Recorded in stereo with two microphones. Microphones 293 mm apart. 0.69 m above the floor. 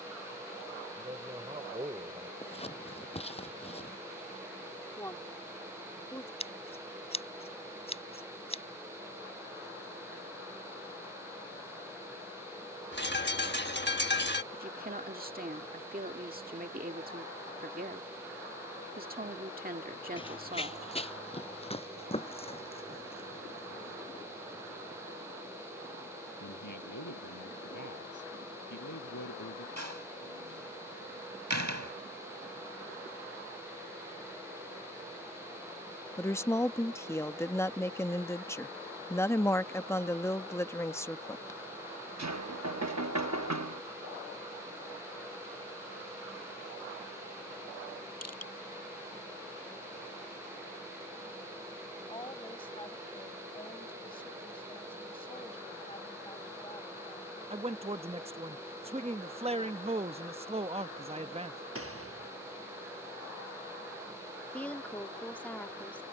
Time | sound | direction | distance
0.9 | a man speaking | 20° right (ahead or behind) | ?
2.4 | scissors | 20° left (ahead or behind) | ?
5.0 | a woman speaking | 10° left (ahead or behind) | ?
6.4 | scissors | 20° left (ahead or behind) | ?
12.9 | a bird | 35° left (ahead or behind) | ?
14.5 | a woman speaking | 30° right (ahead or behind) | ?
20.2 | running footsteps | 20° left (ahead or behind) | ?
26.4 | a man speaking | 85° left | ?
29.8 | a door slam | 65° right (ahead or behind) | ?
36.2 | a woman speaking | 10° left (ahead or behind) | ?
42.2 | knocking | 65° right (ahead or behind) | ?
48.2 | crushing | 60° left (ahead or behind) | ?
52.1 | a woman speaking | 15° left (ahead or behind) | ?
57.5 | a man speaking | 20° right (ahead or behind) | ?
61.8 | a thud | 50° right (ahead or behind) | ?
64.5 | a woman speaking | 5° left (ahead or behind) | ?